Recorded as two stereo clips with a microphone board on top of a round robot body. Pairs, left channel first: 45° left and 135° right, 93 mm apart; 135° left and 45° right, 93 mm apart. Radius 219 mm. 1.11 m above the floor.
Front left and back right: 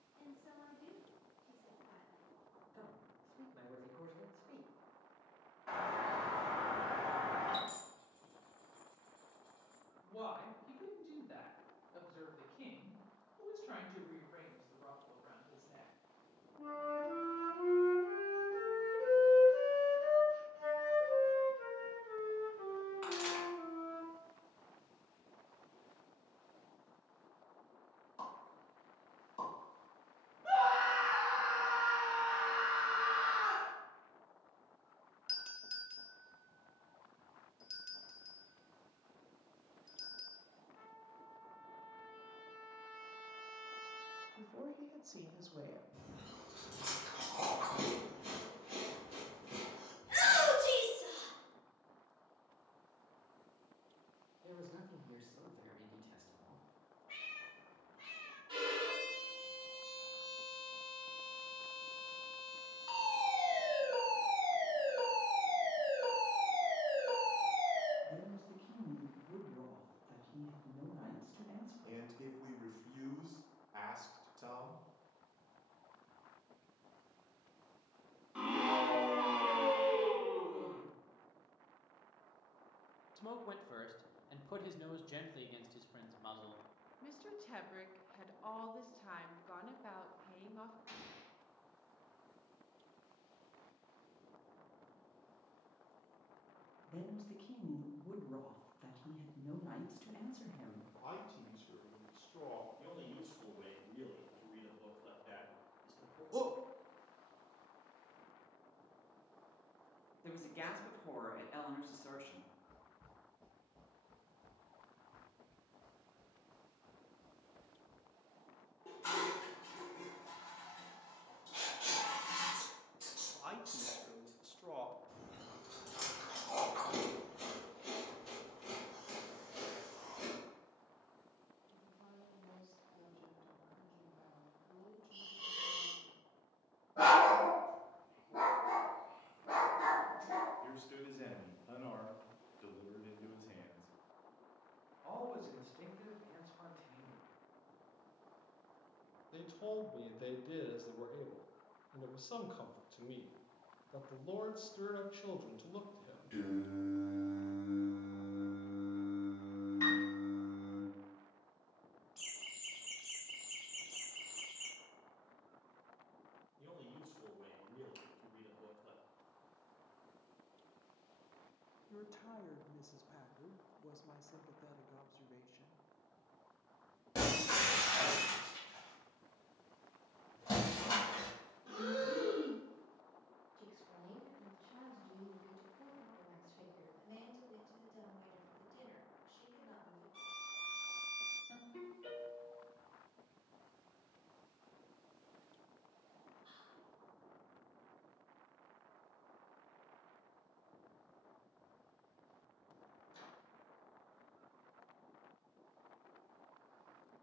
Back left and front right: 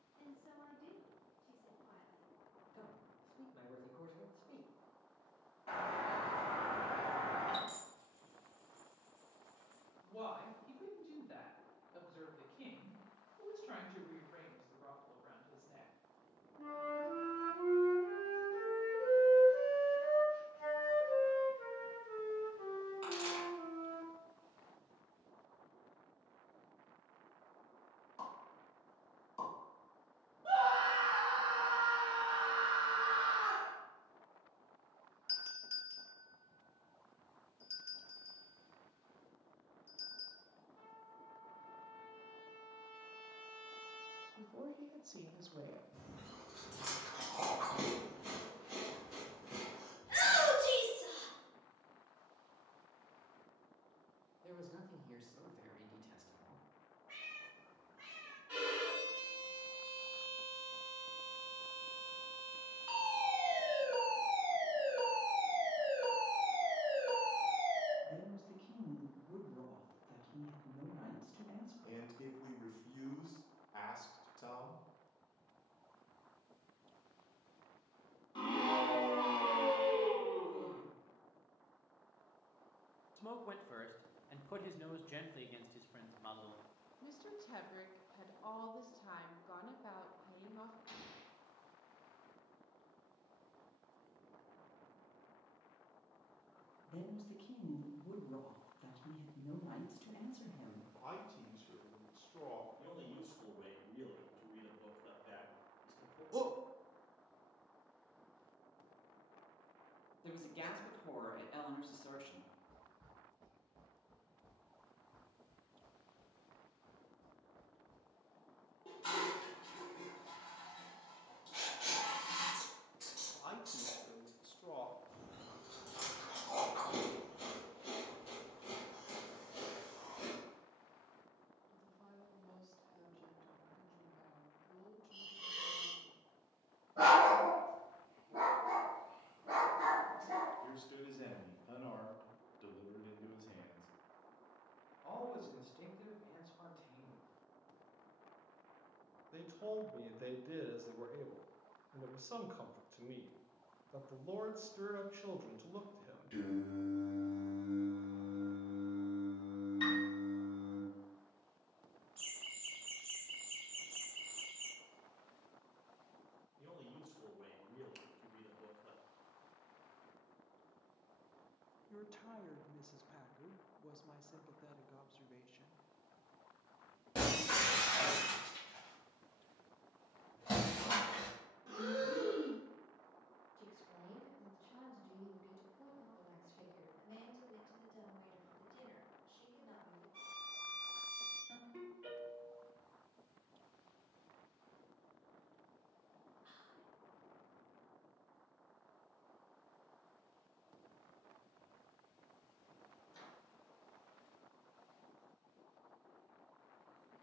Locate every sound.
0.2 s a woman speaking: 140° left, 1.1 m
2.7 s a man speaking: 165° left, 1.1 m
5.7 s a doorbell: 135° left, 1.8 m
7.7 s dishes clattering: 10° left, 0.6 m
10.0 s a woman speaking: 110° left, 1.5 m
16.6 s a flute: 155° left, 1.1 m
23.0 s a pop: 35° right, 1.0 m
28.2 s a pop: 85° left, 1.4 m
30.4 s a scream: 55° right, 0.7 m
35.3 s a doorbell: 65° right, 1.0 m
40.8 s a trumpet: 150° left, 0.8 m
44.4 s a woman speaking: 85° right, 0.6 m
45.9 s chewing: 130° right, 0.5 m
50.0 s a shout: 95° left, 1.9 m
54.4 s a man speaking: 130° right, 1.1 m
57.1 s a cat meowing: 25° left, 0.5 m
58.5 s a violin: 115° right, 1.5 m
62.9 s a fire alarm: 110° right, 1.8 m
68.0 s a woman speaking: 120° right, 1.7 m
71.8 s a man speaking: straight behind, 1.0 m
78.3 s a scream: 150° left, 1.0 m
83.2 s a man speaking: 75° left, 0.6 m
87.0 s a woman speaking: 120° left, 0.6 m
90.9 s an explosion: 165° left, 1.0 m
96.9 s a woman speaking: 125° left, 0.6 m
100.9 s a man speaking: 70° left, 0.6 m
102.8 s a man speaking: 130° left, 1.7 m
106.3 s a shout: 90° right, 0.5 m
110.2 s a woman speaking: 110° left, 0.8 m
112.7 s footsteps: 30° right, 1.3 m; by 118.0 s 145° left, 2.5 m
118.8 s dishes clattering: 110° left, 0.7 m
121.5 s writing: 135° right, 1.0 m
123.3 s a man speaking: 145° left, 0.7 m
125.1 s chewing: 130° left, 1.7 m
131.7 s a woman speaking: 135° right, 1.4 m
135.1 s a hiss: 130° right, 0.6 m
137.0 s a dog barking: 10° right, 0.8 m
140.6 s a man speaking: 110° left, 0.9 m
145.0 s a man speaking: 160° left, 1.2 m
149.3 s a man speaking: 20° left, 0.5 m
156.3 s singing: 110° left, 1.8 m
159.8 s a piano: 105° left, 1.3 m
162.2 s laughter: 50° right, 1.1 m
166.6 s a man speaking: 130° right, 1.0 m
167.9 s a finger snap: 45° left, 0.6 m
171.9 s a woman speaking: 60° left, 0.6 m
177.2 s breaking glass: 95° left, 1.5 m
181.7 s breathing: 95° right, 0.8 m
183.6 s a woman speaking: 115° right, 1.6 m
187.0 s a woman speaking: 100° left, 1.8 m
190.1 s a violin: 155° right, 1.0 m
191.5 s a ringtone: 30° left, 0.8 m
196.4 s whispering: 120° right, 1.4 m
203.1 s a microwave: 85° left, 0.8 m